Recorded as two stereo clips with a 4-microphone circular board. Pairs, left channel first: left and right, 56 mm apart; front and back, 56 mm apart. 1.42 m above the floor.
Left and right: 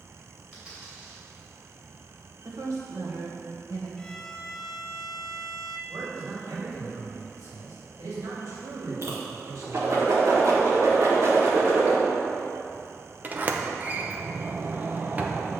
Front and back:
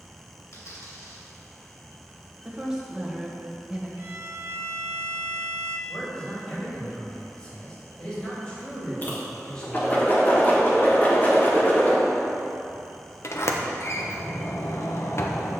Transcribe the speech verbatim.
The first letter in it. Word is not everything, it says. It is not true that it's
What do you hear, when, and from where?
0.5 s a dropped coin: 20° right, 3 m
2.4 s a woman speaking: 105° right, 1.9 m
4.0 s a violin: 170° left, 0.8 m
5.9 s a man speaking: 75° right, 3 m
9.0 s a whoosh: 55° right, 1.6 m
13.2 s a sliding door: 35° right, 0.7 m